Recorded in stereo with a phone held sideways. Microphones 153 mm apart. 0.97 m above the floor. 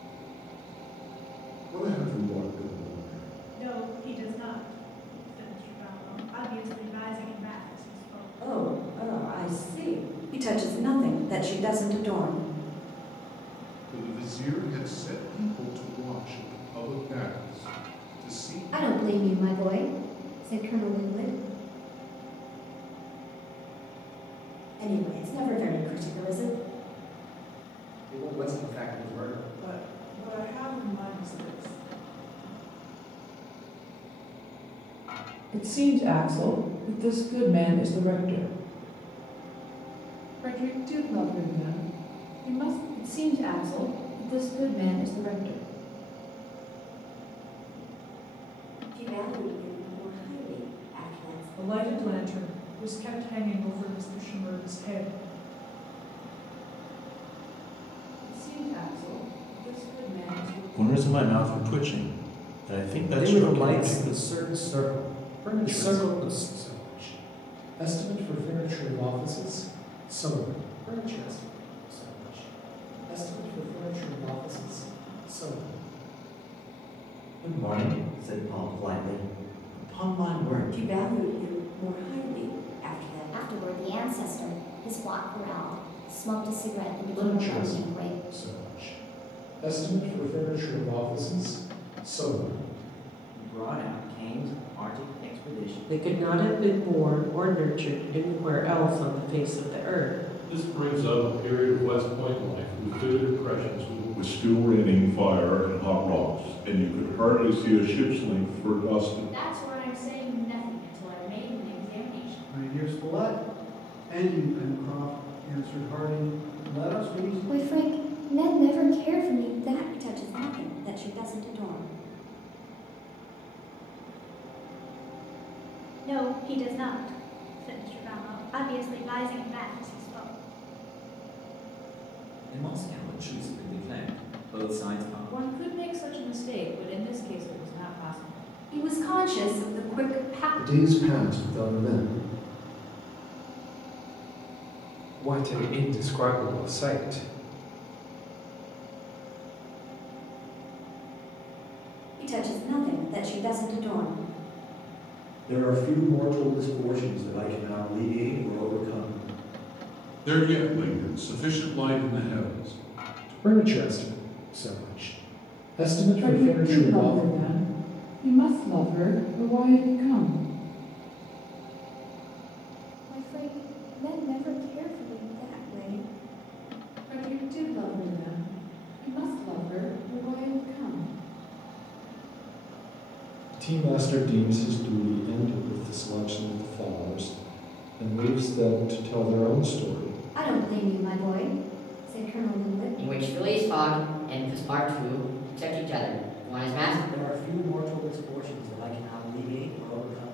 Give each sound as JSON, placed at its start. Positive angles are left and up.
{"t": 1.7, "sound": "a man speaking", "side_deg": -20, "distance_m": 1.0}
{"t": 3.6, "sound": "a woman speaking", "side_deg": 70, "distance_m": 1.4}
{"t": 8.4, "sound": "a woman speaking", "side_deg": 25, "distance_m": 1.1}
{"t": 10.3, "sound": "a woman speaking", "side_deg": 0, "distance_m": 1.0}
{"t": 13.9, "sound": "a man speaking", "side_deg": -5, "distance_m": 0.5}
{"t": 18.7, "sound": "a woman speaking", "side_deg": -55, "distance_m": 0.8}
{"t": 24.8, "sound": "a woman speaking", "side_deg": 70, "distance_m": 1.7}
{"t": 28.1, "sound": "a man speaking", "side_deg": -15, "distance_m": 1.0}
{"t": 29.6, "sound": "a woman speaking", "side_deg": 65, "distance_m": 2.0}
{"t": 35.5, "sound": "a woman speaking", "side_deg": -55, "distance_m": 0.8}
{"t": 40.4, "sound": "a woman speaking", "side_deg": -20, "distance_m": 0.7}
{"t": 42.9, "sound": "a woman speaking", "side_deg": 70, "distance_m": 1.3}
{"t": 48.9, "sound": "a woman speaking", "side_deg": 40, "distance_m": 1.3}
{"t": 51.6, "sound": "a woman speaking", "side_deg": -20, "distance_m": 1.0}
{"t": 58.2, "sound": "a woman speaking", "side_deg": 35, "distance_m": 1.1}
{"t": 60.7, "sound": "a man speaking", "side_deg": 45, "distance_m": 0.5}
{"t": 63.2, "sound": "a man speaking", "side_deg": -30, "distance_m": 0.5}
{"t": 65.5, "sound": "a man speaking", "side_deg": -15, "distance_m": 0.9}
{"t": 70.9, "sound": "a man speaking", "side_deg": -35, "distance_m": 1.2}
{"t": 77.4, "sound": "a man speaking", "side_deg": 55, "distance_m": 1.6}
{"t": 80.7, "sound": "a woman speaking", "side_deg": 50, "distance_m": 1.0}
{"t": 83.3, "sound": "a woman speaking", "side_deg": 35, "distance_m": 0.6}
{"t": 87.2, "sound": "a man speaking", "side_deg": 45, "distance_m": 1.4}
{"t": 93.3, "sound": "a man speaking", "side_deg": 30, "distance_m": 0.6}
{"t": 95.9, "sound": "a woman speaking", "side_deg": -30, "distance_m": 0.6}
{"t": 100.5, "sound": "a man speaking", "side_deg": 40, "distance_m": 1.5}
{"t": 104.2, "sound": "a man speaking", "side_deg": 70, "distance_m": 1.7}
{"t": 109.3, "sound": "a woman speaking", "side_deg": 70, "distance_m": 1.7}
{"t": 112.5, "sound": "a man speaking", "side_deg": 30, "distance_m": 1.4}
{"t": 117.5, "sound": "a woman speaking", "side_deg": -20, "distance_m": 0.5}
{"t": 119.9, "sound": "a woman speaking", "side_deg": -40, "distance_m": 0.6}
{"t": 126.0, "sound": "a woman speaking", "side_deg": 5, "distance_m": 0.8}
{"t": 132.5, "sound": "a man speaking", "side_deg": -20, "distance_m": 0.6}
{"t": 135.3, "sound": "a woman speaking", "side_deg": 50, "distance_m": 0.7}
{"t": 138.7, "sound": "a woman speaking", "side_deg": -10, "distance_m": 1.3}
{"t": 140.6, "sound": "a man speaking", "side_deg": -25, "distance_m": 1.0}
{"t": 145.2, "sound": "a man speaking", "side_deg": 15, "distance_m": 0.7}
{"t": 152.2, "sound": "a woman speaking", "side_deg": 40, "distance_m": 1.2}
{"t": 155.5, "sound": "a man speaking", "side_deg": 80, "distance_m": 1.9}
{"t": 160.2, "sound": "a man speaking", "side_deg": 40, "distance_m": 0.9}
{"t": 163.4, "sound": "a man speaking", "side_deg": 45, "distance_m": 0.5}
{"t": 166.2, "sound": "a woman speaking", "side_deg": 75, "distance_m": 1.6}
{"t": 173.1, "sound": "a woman speaking", "side_deg": -20, "distance_m": 0.6}
{"t": 177.1, "sound": "a woman speaking", "side_deg": 70, "distance_m": 1.9}
{"t": 183.5, "sound": "a man speaking", "side_deg": 50, "distance_m": 0.8}
{"t": 190.3, "sound": "a woman speaking", "side_deg": 40, "distance_m": 1.1}
{"t": 193.0, "sound": "a man speaking", "side_deg": -10, "distance_m": 1.2}
{"t": 197.1, "sound": "a man speaking", "side_deg": 65, "distance_m": 1.1}